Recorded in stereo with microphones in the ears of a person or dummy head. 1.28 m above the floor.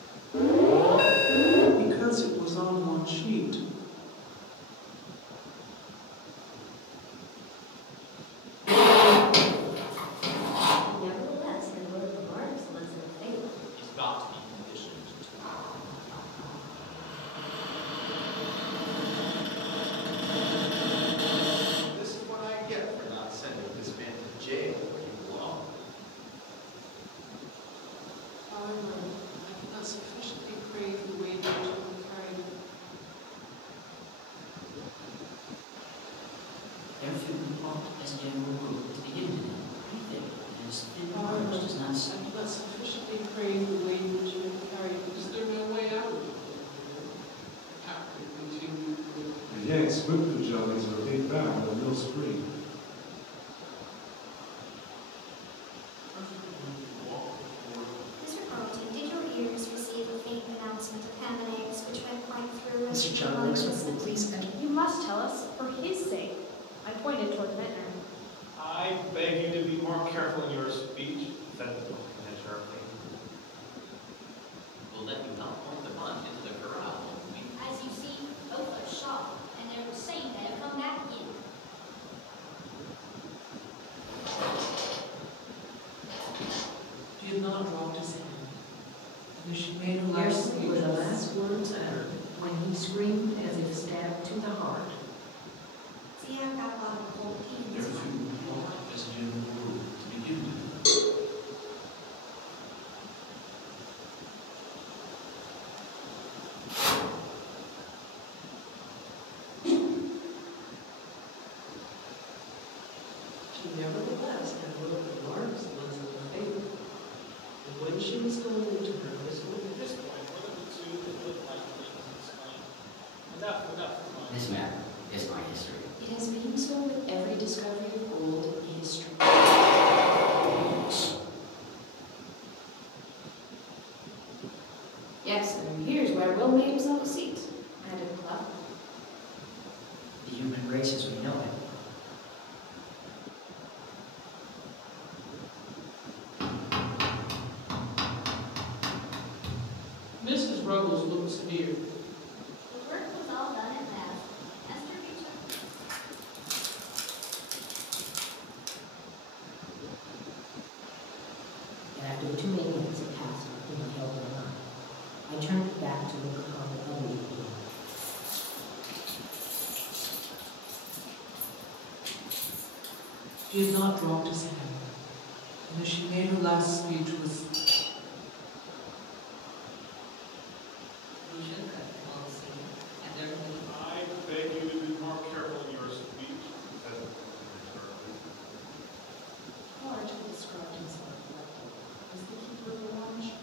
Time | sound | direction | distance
0.3 | an alarm | 25° left (ahead or behind) | 1.0 m
1.8 | a woman speaking | 15° left (ahead or behind) | 0.7 m
8.7 | a zipper | 40° left (ahead or behind) | 1.3 m
10.8 | a woman speaking | 10° left (ahead or behind) | 1.1 m
13.8 | a man speaking | 50° left (ahead or behind) | 0.9 m
15.4 | a cupboard door | 10° right (ahead or behind) | 1.2 m
21.9 | a man speaking | 55° right (ahead or behind) | 0.6 m
28.5 | a woman speaking | 80° right | 0.6 m
31.4 | a gunshot | 20° right (ahead or behind) | 1.8 m
37.0 | a man speaking | 60° left (ahead or behind) | 1.3 m
41.1 | a woman speaking | 15° right (ahead or behind) | 1.8 m
45.1 | a woman speaking | 55° right (ahead or behind) | 1.7 m
49.5 | a man speaking | 45° left (ahead or behind) | 1.1 m
56.1 | a man speaking | 25° right (ahead or behind) | 0.8 m
58.2 | a woman speaking | 80° right | 0.8 m
62.9 | a man speaking | 15° right (ahead or behind) | 0.8 m
64.6 | a woman speaking | 20° left (ahead or behind) | 0.5 m
68.6 | a man speaking | 5° right (ahead or behind) | 1.7 m
74.9 | a man speaking | centre (ahead or behind) | 1.8 m
77.6 | a woman speaking | 65° left (ahead or behind) | 1.4 m
84.0 | a squeak | 40° left (ahead or behind) | 1.1 m
87.2 | a woman speaking | 10° left (ahead or behind) | 0.8 m
90.1 | a woman speaking | 60° right (ahead or behind) | 0.5 m
96.2 | a woman speaking | 40° right (ahead or behind) | 0.5 m
97.7 | a man speaking | 5° right (ahead or behind) | 1.8 m
100.8 | a cowbell | 65° left (ahead or behind) | 1.1 m
106.7 | a whoosh | centre (ahead or behind) | 1.8 m
109.6 | a whoosh | 5° left (ahead or behind) | 1.0 m
113.5 | a woman speaking | 25° right (ahead or behind) | 1.8 m
119.7 | a man speaking | 15° left (ahead or behind) | 0.9 m
124.3 | a man speaking | 10° left (ahead or behind) | 1.6 m
126.0 | a woman speaking | 65° left (ahead or behind) | 0.9 m
129.2 | a drill | 65° left (ahead or behind) | 1.0 m
135.2 | a woman speaking | 15° right (ahead or behind) | 1.7 m
140.2 | a man speaking | 75° left (ahead or behind) | 1.0 m
146.4 | hammering | 45° right (ahead or behind) | 0.8 m
150.2 | a woman speaking | 5° right (ahead or behind) | 1.9 m
152.7 | a woman speaking | 30° left (ahead or behind) | 1.0 m
155.5 | a crack | 70° right (ahead or behind) | 0.6 m
162.0 | a man speaking | 10° right (ahead or behind) | 1.1 m
167.7 | keys jangling | 20° left (ahead or behind) | 1.4 m
173.5 | a woman speaking | 85° right | 0.7 m
177.5 | a bell | centre (ahead or behind) | 2.0 m
181.2 | a man speaking | 30° right (ahead or behind) | 1.9 m
183.7 | a man speaking | centre (ahead or behind) | 1.3 m
189.7 | a woman speaking | 5° right (ahead or behind) | 1.5 m